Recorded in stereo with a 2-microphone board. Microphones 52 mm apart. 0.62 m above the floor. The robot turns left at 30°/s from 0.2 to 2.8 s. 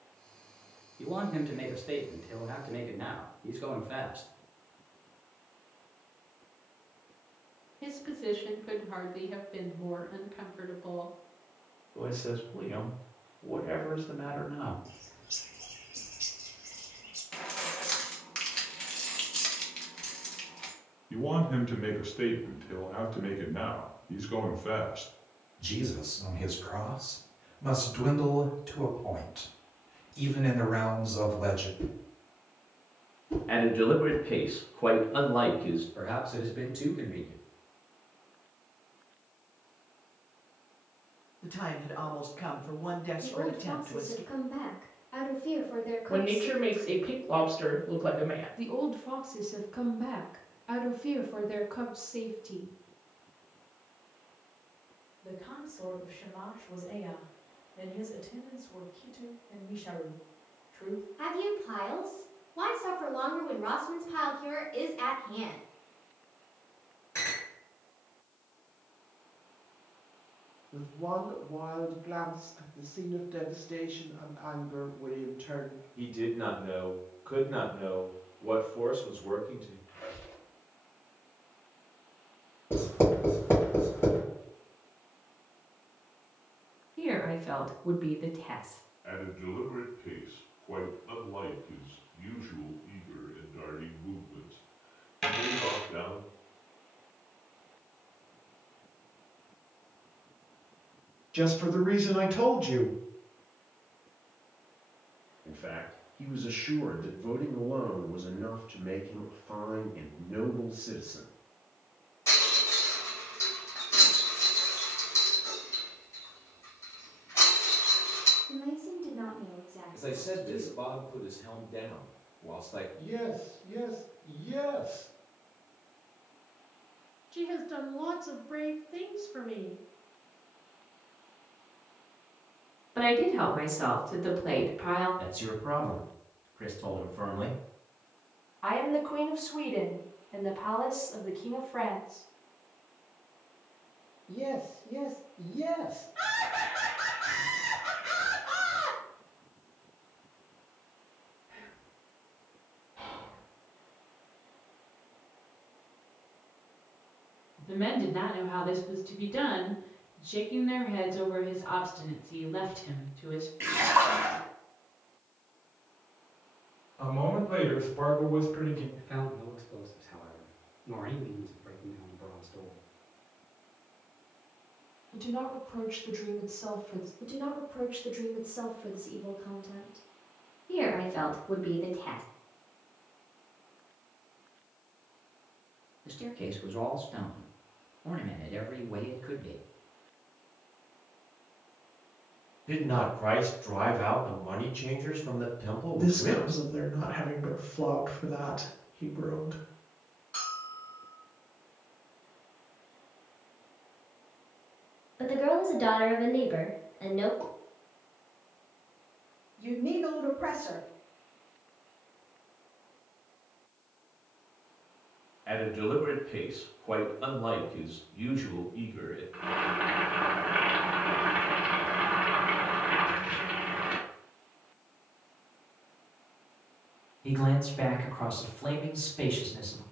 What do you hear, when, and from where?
1.0 s a man speaking: 5° right, 0.7 m; by 4.3 s 60° right, 0.7 m
7.8 s a woman speaking: centre (ahead or behind), 0.7 m
11.9 s a man speaking: 20° left (ahead or behind), 1.0 m
14.8 s a bird: 65° right (ahead or behind), 0.7 m
17.3 s keys jangling: 15° left (ahead or behind), 0.6 m
21.1 s a man speaking: 5° left (ahead or behind), 0.6 m
25.6 s a man speaking: centre (ahead or behind), 1.4 m
31.8 s a whoosh: 40° left (ahead or behind), 1.6 m
33.5 s a man speaking: 30° left (ahead or behind), 0.6 m
36.0 s a man speaking: 15° right (ahead or behind), 1.1 m
41.4 s a man speaking: 35° left (ahead or behind), 0.6 m
43.2 s a woman speaking: 40° left (ahead or behind), 1.0 m
46.1 s a woman speaking: 10° right (ahead or behind), 0.8 m
48.6 s a woman speaking: 10° right (ahead or behind), 0.5 m
55.2 s a woman speaking: 10° left (ahead or behind), 1.4 m
61.2 s a woman speaking: 15° left (ahead or behind), 1.5 m
67.2 s a clink: 70° left (ahead or behind), 1.2 m
70.7 s a woman speaking: 30° right (ahead or behind), 0.7 m
76.0 s a man speaking: 25° right (ahead or behind), 0.7 m
79.9 s a squeak: 70° left (ahead or behind), 1.2 m
82.7 s writing: 50° left (ahead or behind), 1.6 m
87.0 s a woman speaking: centre (ahead or behind), 0.7 m
89.0 s a man speaking: 35° left (ahead or behind), 1.2 m
95.2 s a dropped coin: 10° left (ahead or behind), 1.1 m
101.3 s a man speaking: 20° right (ahead or behind), 1.0 m
105.5 s a man speaking: 25° right (ahead or behind), 0.6 m
112.3 s a rattle: 65° left (ahead or behind), 1.1 m
118.5 s a woman speaking: 40° right (ahead or behind), 0.7 m
119.9 s a man speaking: 50° left (ahead or behind), 1.0 m
123.0 s a man speaking: 45° left (ahead or behind), 1.6 m
127.3 s a woman speaking: 10° right (ahead or behind), 0.6 m
132.9 s a woman speaking: centre (ahead or behind), 1.1 m
135.2 s a man speaking: 40° right (ahead or behind), 1.5 m
138.6 s a woman speaking: 10° left (ahead or behind), 1.5 m
144.3 s a man speaking: 25° left (ahead or behind), 0.9 m
146.2 s laughter: 10° left (ahead or behind), 1.4 m
151.5 s whispering: 35° right (ahead or behind), 1.1 m
153.0 s whispering: 10° left (ahead or behind), 1.4 m
157.6 s a woman speaking: 45° left (ahead or behind), 1.7 m
163.6 s a splash: 55° right (ahead or behind), 0.7 m
167.0 s a man speaking: 40° left (ahead or behind), 1.4 m
168.9 s a man speaking: 25° left (ahead or behind), 1.3 m
175.1 s a woman speaking: 10° left (ahead or behind), 1.3 m
177.2 s a woman speaking: 25° right (ahead or behind), 0.9 m
180.7 s a woman speaking: 40° left (ahead or behind), 1.1 m
186.1 s a man speaking: 20° right (ahead or behind), 0.7 m
192.7 s a man speaking: 50° left (ahead or behind), 1.7 m
195.9 s a woman speaking: 15° left (ahead or behind), 1.0 m
200.3 s a bell: 25° left (ahead or behind), 1.0 m
205.2 s a woman speaking: 25° left (ahead or behind), 0.6 m
207.4 s a pop: 45° right (ahead or behind), 0.9 m
209.6 s a woman speaking: 45° right (ahead or behind), 0.9 m
215.5 s a man speaking: 5° right (ahead or behind), 0.9 m
219.3 s boiling: 25° right (ahead or behind), 0.7 m
227.2 s a man speaking: 25° left (ahead or behind), 1.1 m